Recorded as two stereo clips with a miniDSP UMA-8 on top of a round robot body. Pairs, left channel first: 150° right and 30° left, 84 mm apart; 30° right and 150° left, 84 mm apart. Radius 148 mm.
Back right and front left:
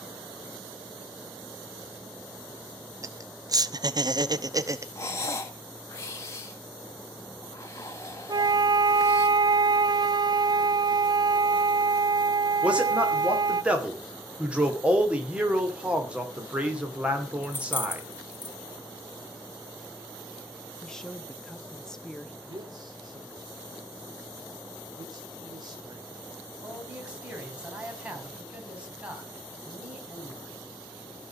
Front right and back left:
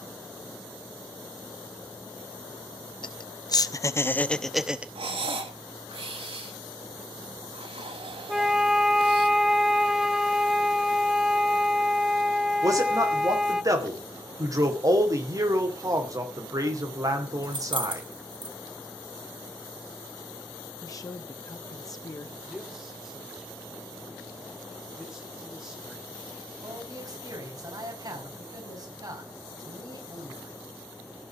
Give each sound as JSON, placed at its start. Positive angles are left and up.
{"t": 3.0, "sound": "laughter", "azimuth_deg": -15, "distance_m": 1.4}
{"t": 5.0, "sound": "breathing", "azimuth_deg": 155, "distance_m": 1.6}
{"t": 8.3, "sound": "a flute", "azimuth_deg": 65, "distance_m": 0.7}
{"t": 12.6, "sound": "a man speaking", "azimuth_deg": 105, "distance_m": 2.5}
{"t": 17.4, "sound": "keys jangling", "azimuth_deg": 145, "distance_m": 1.6}
{"t": 20.8, "sound": "a woman speaking", "azimuth_deg": -65, "distance_m": 0.9}
{"t": 22.4, "sound": "a man speaking", "azimuth_deg": 65, "distance_m": 2.0}
{"t": 26.6, "sound": "a man speaking", "azimuth_deg": 110, "distance_m": 4.5}